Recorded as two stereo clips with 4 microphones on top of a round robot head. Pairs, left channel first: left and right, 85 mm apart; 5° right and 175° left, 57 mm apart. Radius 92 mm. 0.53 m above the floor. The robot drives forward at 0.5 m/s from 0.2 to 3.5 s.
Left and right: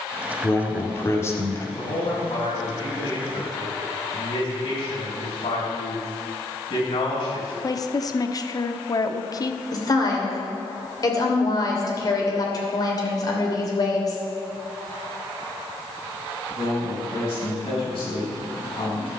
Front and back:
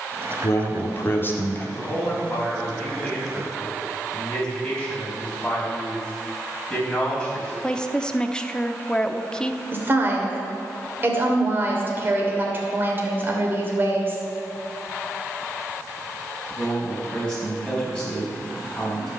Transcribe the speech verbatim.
Welcome, Chris. And the whole empire was defaced, and the education is by the, the acknowledgement. Place this mixture where it will keep. Besides, it's unwise to carry electric lanterns under these waves. Welcome, Chris, impetuously, calm.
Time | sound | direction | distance
0.4 | a man speaking | 30° left | 1.9 m
1.8 | a man speaking | 60° left | 5 m
7.6 | a woman speaking | 70° left | 0.8 m
9.7 | a woman speaking | 125° left | 3 m
16.6 | a man speaking | 75° left | 4.5 m